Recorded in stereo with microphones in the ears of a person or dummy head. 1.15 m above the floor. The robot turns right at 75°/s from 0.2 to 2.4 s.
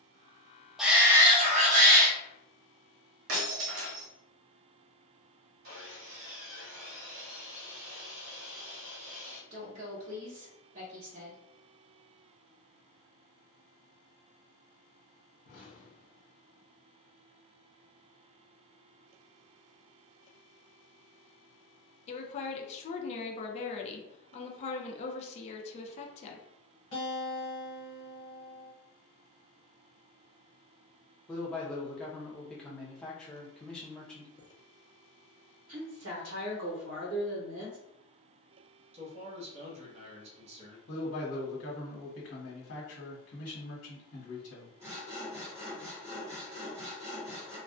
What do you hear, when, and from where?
0.8 s a shout: straight behind, 0.7 m; by 2.1 s 80° right, 0.7 m
3.3 s breaking glass: 60° right (ahead or behind), 0.9 m
5.6 s sawing: 45° right (ahead or behind), 0.9 m
9.5 s a woman speaking: 40° right (ahead or behind), 0.6 m
15.4 s an explosion: 60° left (ahead or behind), 1.3 m
22.1 s a woman speaking: 35° left (ahead or behind), 0.6 m
26.9 s a guitar: 30° left (ahead or behind), 1.5 m
31.3 s a man speaking: 10° left (ahead or behind), 0.7 m
34.4 s a chime: 30° left (ahead or behind), 0.7 m
35.7 s a woman speaking: 65° right (ahead or behind), 0.8 m
38.9 s a man speaking: 40° right (ahead or behind), 1.0 m
40.9 s a man speaking: 65° left (ahead or behind), 1.3 m
44.8 s sawing: 15° right (ahead or behind), 1.0 m